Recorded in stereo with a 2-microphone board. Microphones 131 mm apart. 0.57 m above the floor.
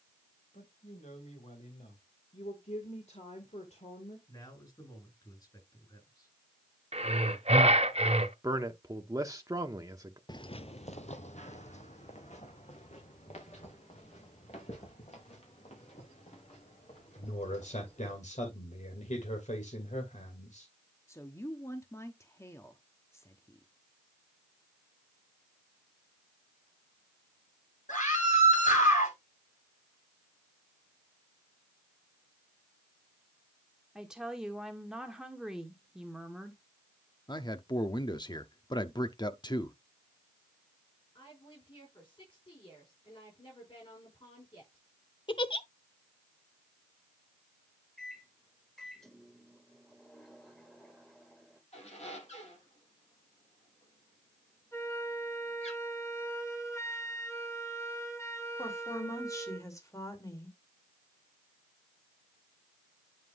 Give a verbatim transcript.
But you know me well enough. You will give me time for atonement? Now is the moment to inspect the limbs. Burnett pulled less strongly as a... Nora sat down suddenly and hid her face in her hands. So you want my tail, said he. I tell you, I'm not hungry, he murmured. I had four windows here, but I bricked up two. I've lived here for sixty years, and I've never been on the pond yet. For four months she has fought me.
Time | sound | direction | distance
0.5 | a man speaking | 65° left (ahead or behind) | 3.5 m
2.3 | a woman speaking | 60° left (ahead or behind) | 2.0 m
4.3 | a man speaking | 30° left (ahead or behind) | 6.5 m
6.9 | breathing | 55° right (ahead or behind) | 1.1 m
8.4 | a man speaking | 25° right (ahead or behind) | 0.8 m
10.3 | footsteps | 30° left (ahead or behind) | 0.6 m
17.2 | a man speaking | 65° left (ahead or behind) | 2.5 m
21.1 | a woman speaking | 20° left (ahead or behind) | 1.0 m
27.9 | a scream | 75° left (ahead or behind) | 4.5 m
34.0 | a woman speaking | 5° right (ahead or behind) | 1.4 m
37.3 | a man speaking | 35° left (ahead or behind) | 0.8 m
41.1 | a woman speaking | 40° left (ahead or behind) | 5.5 m
45.3 | a giggle | 40° left (ahead or behind) | 0.8 m
48.0 | a microwave | 5° left (ahead or behind) | 1.5 m
51.7 | a squeak | 55° left (ahead or behind) | 5.5 m
54.7 | a flute | 25° left (ahead or behind) | 1.8 m
58.6 | a woman speaking | 25° left (ahead or behind) | 2.5 m